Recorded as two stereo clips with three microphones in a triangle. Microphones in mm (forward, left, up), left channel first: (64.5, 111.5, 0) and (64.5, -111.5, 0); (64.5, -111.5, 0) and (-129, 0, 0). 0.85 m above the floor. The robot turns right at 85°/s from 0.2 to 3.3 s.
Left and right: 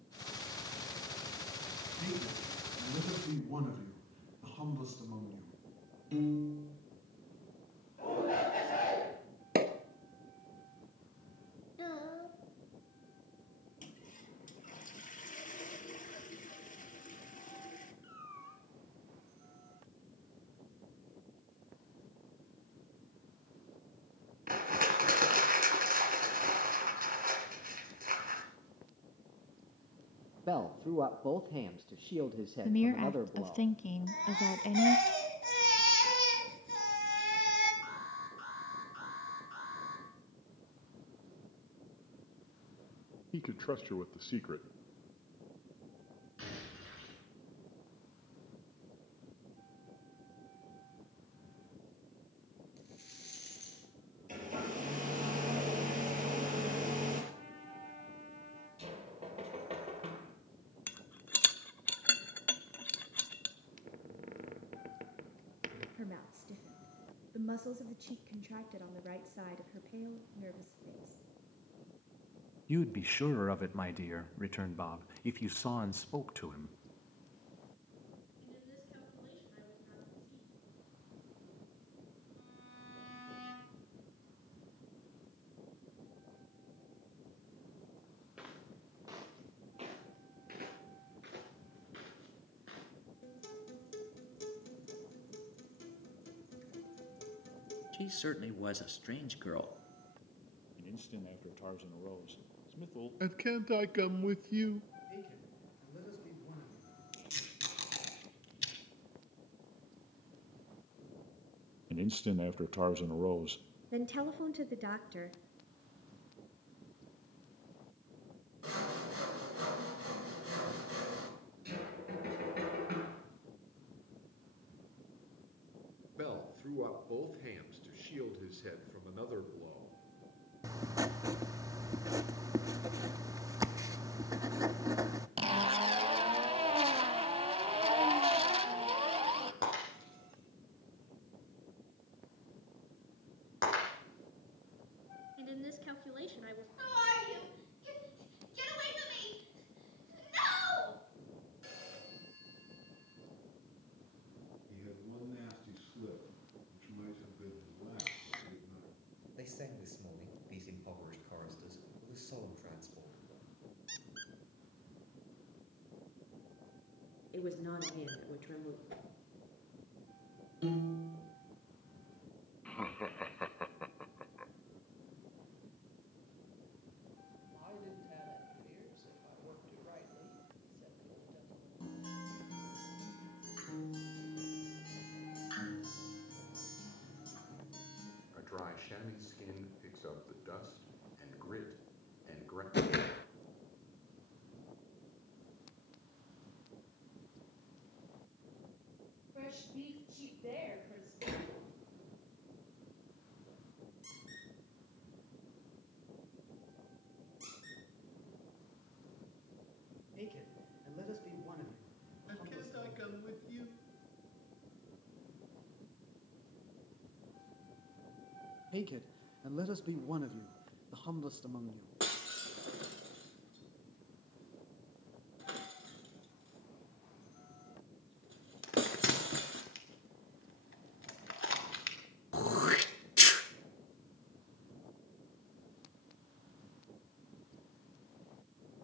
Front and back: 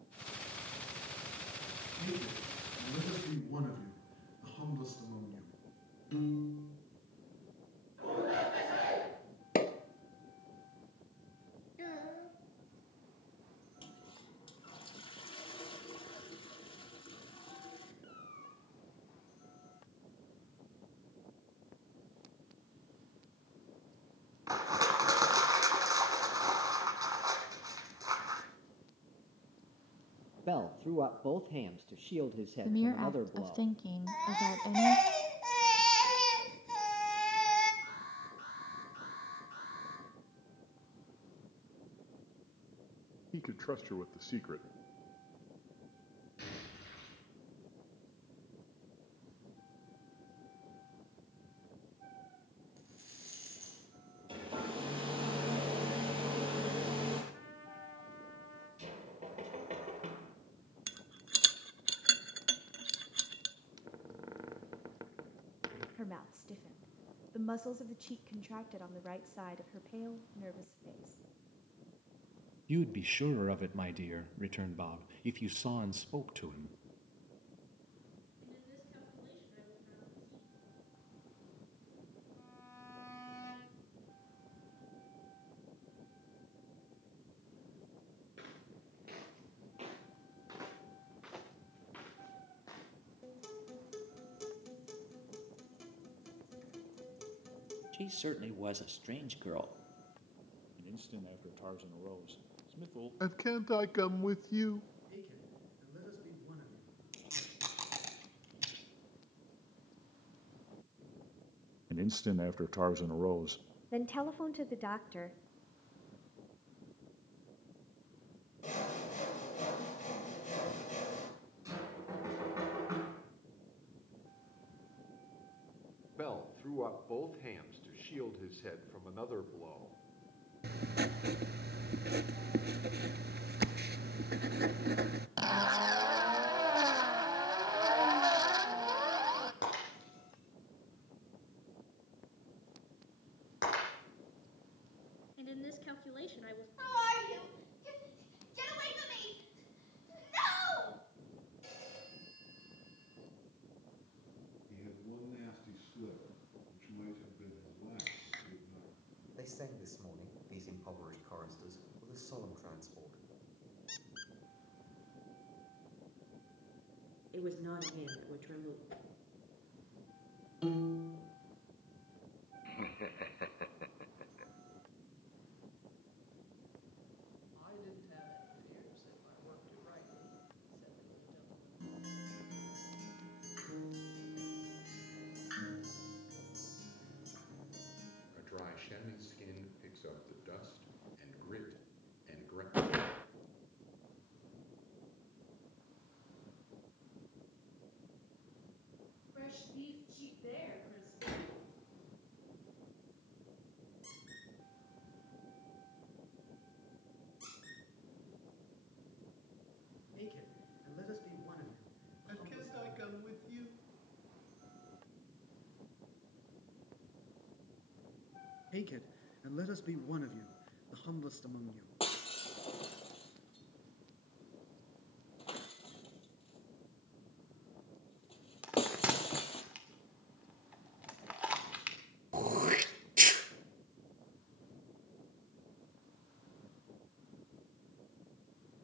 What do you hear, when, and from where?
2.0 s a man speaking: 140° right, 6 m; by 5.5 s 30° right, 6 m
6.1 s a piano: 30° right, 6 m
8.0 s a shout: 140° left, 5.5 m
9.6 s a pop: 65° right, 1.3 m
11.8 s a child speaking: 20° left, 2 m
13.8 s a toilet flushing: 35° left, 1.5 m
18.0 s a cat meowing: 165° right, 2.5 m
24.5 s crushing: 135° right, 1.8 m
30.5 s a man speaking: 155° right, 0.8 m
32.6 s a woman speaking: 35° left, 0.7 m
34.1 s a baby crying: 115° right, 3 m
37.8 s an alarm: 110° left, 9.5 m
43.3 s a man speaking: 30° left, 0.6 m
46.4 s an explosion: 75° right, 9.5 m
52.8 s a rattle: 130° left, 5.5 m
54.3 s a hair dryer: 140° right, 5.5 m
57.3 s a trumpet: 30° right, 3.5 m
58.8 s knocking: 150° right, 2 m
60.9 s a rattle: 170° left, 0.6 m
63.8 s a squeak: 140° right, 1.0 m
66.0 s a woman speaking: 125° right, 1.0 m
72.7 s a man speaking: 160° left, 0.9 m
78.4 s a woman speaking: 110° left, 7 m
82.4 s a violin: 105° right, 4 m
88.4 s footsteps: 175° right, 4 m; by 92.9 s 100° right, 5 m
93.2 s a guitar: 60° left, 3 m
97.9 s a man speaking: 95° left, 1.3 m
100.8 s a man speaking: 110° left, 1.1 m
103.2 s a man speaking: 100° right, 0.7 m
105.1 s a man speaking: 135° left, 4 m
107.1 s tape being pulled: 75° left, 3 m
111.9 s a man speaking: 140° right, 0.6 m
113.9 s a woman speaking: 110° right, 1.3 m
118.6 s sawing: 85° right, 2.5 m
121.7 s knocking: 135° right, 6 m
126.2 s a man speaking: 115° right, 2.5 m
130.6 s writing: 165° right, 0.6 m
135.4 s a zipper: 145° right, 0.9 m
139.6 s breaking glass: 65° right, 9 m
145.4 s a woman speaking: 60° right, 1.7 m
146.8 s a shout: 110° right, 7.5 m
151.6 s a phone ringing: 90° right, 9.5 m
154.7 s a man speaking: 70° right, 8.5 m
158.0 s dripping: 175° left, 1.4 m
159.4 s a man speaking: 135° right, 4 m
163.9 s a squeak: 60° right, 0.5 m
167.3 s a woman speaking: 120° left, 1.9 m
168.9 s a whoosh: 60° right, 2 m
170.6 s a piano: 125° right, 5 m
172.7 s laughter: 5° left, 1.0 m
177.6 s a woman speaking: 40° right, 4 m
181.8 s a guitar: 155° left, 5.5 m
188.3 s a man speaking: 15° left, 2.5 m
192.7 s a whoosh: 70° left, 0.8 m
199.3 s a woman speaking: 35° right, 4.5 m
201.2 s a door slam: 35° right, 8 m
204.0 s a squeak: 30° right, 6.5 m
210.2 s a man speaking: 35° right, 4 m
212.3 s a man speaking: 115° left, 4.5 m
218.7 s a man speaking: 25° right, 1.1 m
222.0 s breaking glass: 90° right, 1.7 m
228.6 s a bell: 65° left, 2.5 m
232.3 s throat clearing: 100° left, 0.9 m